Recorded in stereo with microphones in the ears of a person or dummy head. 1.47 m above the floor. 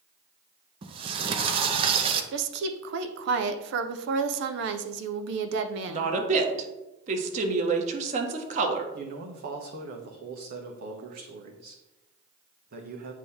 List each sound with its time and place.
0.8 s a sliding door: 30° right (ahead or behind), 0.6 m
2.3 s a woman speaking: 65° right (ahead or behind), 0.8 m
5.9 s a woman speaking: 40° right (ahead or behind), 1.4 m
8.9 s a man speaking: 55° right (ahead or behind), 1.1 m